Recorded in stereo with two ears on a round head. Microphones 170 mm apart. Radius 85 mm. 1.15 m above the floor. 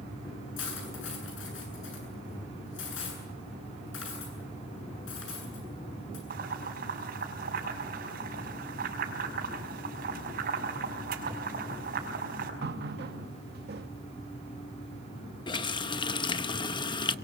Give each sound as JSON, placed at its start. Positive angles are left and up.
{"t": 0.6, "sound": "cutlery clinking", "side_deg": 75, "distance_m": 8.0}
{"t": 6.3, "sound": "boiling", "side_deg": -50, "distance_m": 5.0}
{"t": 12.6, "sound": "a running tap", "side_deg": -55, "distance_m": 1.2}
{"t": 15.5, "sound": "a running tap", "side_deg": 25, "distance_m": 0.7}